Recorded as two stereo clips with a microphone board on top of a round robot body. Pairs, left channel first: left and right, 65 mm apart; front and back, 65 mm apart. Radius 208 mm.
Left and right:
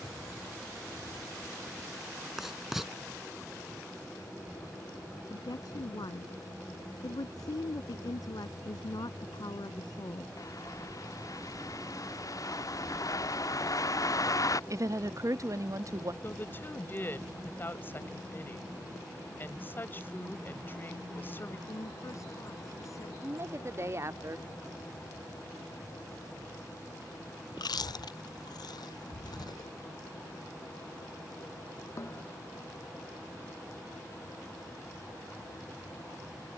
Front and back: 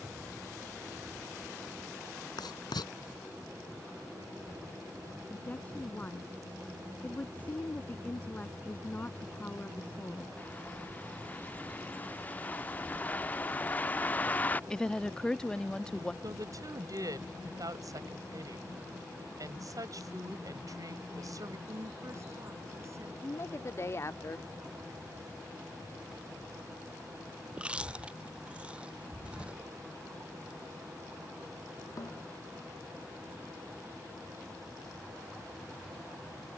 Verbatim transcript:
Objection one. It would seem that the intellect is not a power of the soul. If it had occurred to anyone to what though the two did without second bidding, and such food and drink was served in the first class, he said, "Make it the day after."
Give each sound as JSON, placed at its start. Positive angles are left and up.
{"t": 2.4, "sound": "writing", "azimuth_deg": -5}
{"t": 5.3, "sound": "a woman speaking", "azimuth_deg": 65}
{"t": 10.4, "sound": "a bird", "azimuth_deg": 65}
{"t": 14.7, "sound": "a woman speaking", "azimuth_deg": -75}
{"t": 16.2, "sound": "a woman speaking", "azimuth_deg": 150}
{"t": 21.7, "sound": "a woman speaking", "azimuth_deg": 130}
{"t": 23.2, "sound": "a woman speaking", "azimuth_deg": -45}
{"t": 27.5, "sound": "chewing", "azimuth_deg": 105}
{"t": 32.0, "sound": "a snare drum", "azimuth_deg": 45}